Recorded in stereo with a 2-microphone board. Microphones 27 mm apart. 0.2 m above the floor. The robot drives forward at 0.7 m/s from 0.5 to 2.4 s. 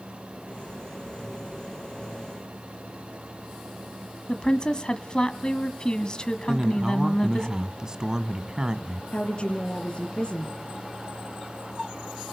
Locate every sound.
4.3 s a woman speaking: 35° left (ahead or behind), 1.5 m
6.5 s a man speaking: 25° right (ahead or behind), 1.5 m
9.1 s a woman speaking: 45° left (ahead or behind), 4 m